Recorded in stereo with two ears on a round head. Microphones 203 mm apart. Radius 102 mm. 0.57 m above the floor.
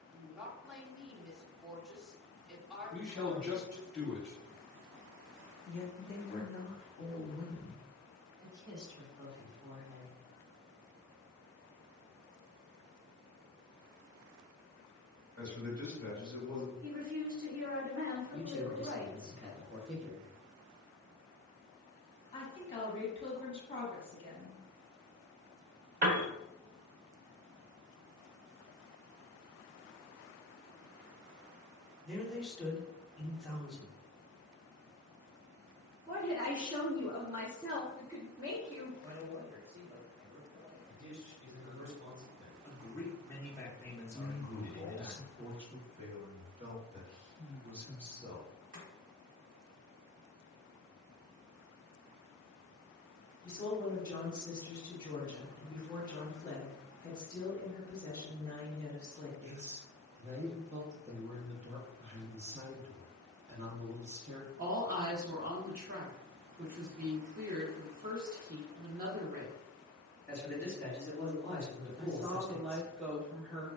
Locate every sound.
0.1 s a woman speaking: 5° right (ahead or behind), 0.9 m
2.9 s a man speaking: 5° left (ahead or behind), 1.7 m
5.7 s a woman speaking: 45° left (ahead or behind), 0.8 m
8.4 s a woman speaking: 15° right (ahead or behind), 1.3 m
15.4 s a man speaking: 45° right (ahead or behind), 1.4 m
16.8 s a woman speaking: 40° right (ahead or behind), 1.6 m
18.3 s a man speaking: 25° right (ahead or behind), 0.6 m
22.3 s a woman speaking: 25° left (ahead or behind), 1.1 m
26.0 s a piano: 35° right (ahead or behind), 0.5 m
32.0 s a man speaking: centre (ahead or behind), 1.1 m
36.1 s a woman speaking: 20° right (ahead or behind), 1.2 m
39.0 s a man speaking: 30° right (ahead or behind), 0.7 m
40.9 s a man speaking: 40° right (ahead or behind), 1.6 m
42.6 s a man speaking: 10° left (ahead or behind), 0.6 m
44.1 s a man speaking: 25° right (ahead or behind), 1.8 m
48.7 s chopping: 35° right (ahead or behind), 1.7 m
53.4 s a woman speaking: 20° left (ahead or behind), 1.4 m
59.4 s a man speaking: 30° right (ahead or behind), 0.7 m
64.6 s a woman speaking: 40° right (ahead or behind), 0.8 m
70.3 s a man speaking: 10° left (ahead or behind), 1.8 m
72.0 s a woman speaking: 5° right (ahead or behind), 1.6 m